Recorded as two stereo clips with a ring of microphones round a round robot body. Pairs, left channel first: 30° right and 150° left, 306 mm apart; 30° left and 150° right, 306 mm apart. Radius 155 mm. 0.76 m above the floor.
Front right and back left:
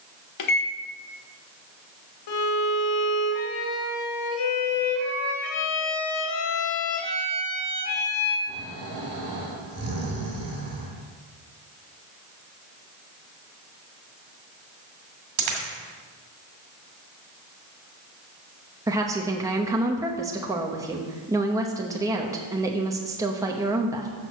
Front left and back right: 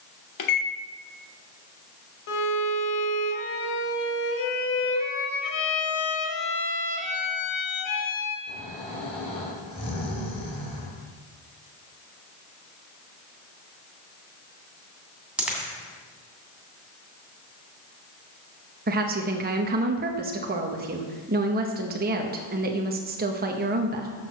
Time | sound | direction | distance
0.4 | a microwave | straight ahead | 1.1 m
2.3 | a violin | 5° right | 1.5 m
8.5 | snoring | 105° left | 4.5 m
15.4 | a dropped coin | 125° left | 2.5 m
18.9 | a woman speaking | 140° right | 0.8 m